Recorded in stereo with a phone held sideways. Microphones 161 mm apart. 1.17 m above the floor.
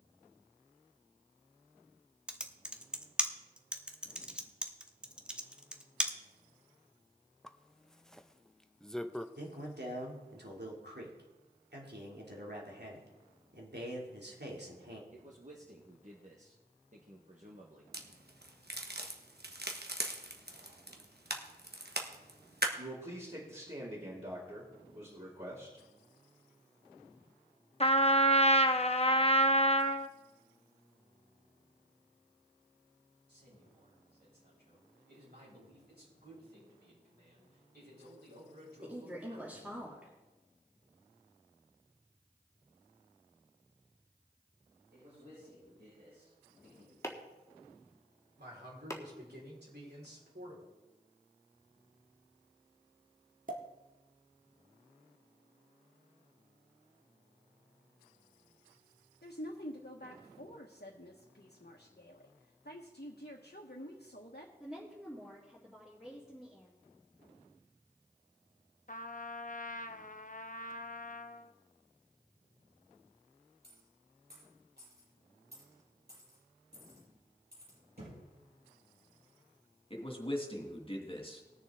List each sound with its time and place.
2.3 s typing on a keyboard: 5° right (ahead or behind), 0.9 m
7.4 s a zipper: 5° left (ahead or behind), 0.5 m
9.4 s a man speaking: 80° right, 2.5 m
15.1 s a man speaking: 45° right (ahead or behind), 1.3 m
17.9 s a crack: 75° right (ahead or behind), 1.3 m
22.8 s a man speaking: 40° right (ahead or behind), 2.5 m
27.8 s a trumpet: 35° left (ahead or behind), 0.7 m
33.3 s a man speaking: 75° right (ahead or behind), 6.5 m
38.8 s a woman speaking: 10° right (ahead or behind), 2.0 m
44.9 s a man speaking: 80° right, 7 m
47.0 s chopping: 20° left (ahead or behind), 1.3 m
48.4 s a man speaking: 80° right, 4.5 m
53.5 s a pop: 55° right (ahead or behind), 1.5 m
59.2 s a woman speaking: 70° left (ahead or behind), 1.3 m
64.6 s a woman speaking: centre (ahead or behind), 3 m
68.9 s a trumpet: 50° left (ahead or behind), 0.7 m
73.6 s a dropped coin: 70° right (ahead or behind), 7 m
78.0 s a thud: 65° right (ahead or behind), 6.5 m
79.9 s a man speaking: 30° left (ahead or behind), 2 m